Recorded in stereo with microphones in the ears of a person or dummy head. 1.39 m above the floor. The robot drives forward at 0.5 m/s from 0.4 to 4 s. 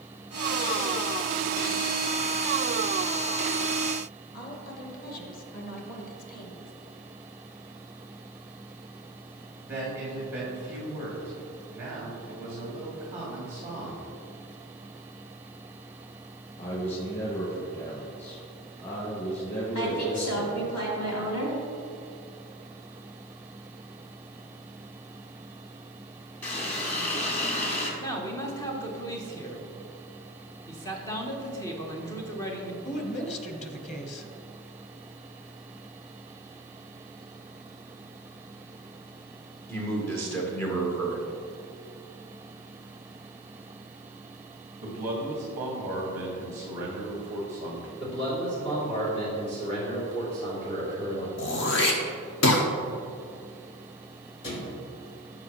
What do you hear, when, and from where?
4.3 s a woman speaking: 50° left (ahead or behind), 1.6 m
9.6 s a man speaking: 15° right (ahead or behind), 3 m
16.6 s a man speaking: 35° left (ahead or behind), 1.9 m
19.8 s a woman speaking: 85° left, 2.5 m
26.4 s a running tap: 35° left (ahead or behind), 1.9 m
28.0 s a man speaking: 15° left (ahead or behind), 1.0 m
32.9 s a woman speaking: 40° left (ahead or behind), 1.3 m
39.7 s a man speaking: 10° left (ahead or behind), 1.3 m
44.8 s a man speaking: 25° right (ahead or behind), 1.9 m
48.0 s a man speaking: 30° left (ahead or behind), 3 m
51.4 s throat clearing: 65° left (ahead or behind), 0.8 m
54.4 s a thud: 75° left (ahead or behind), 3 m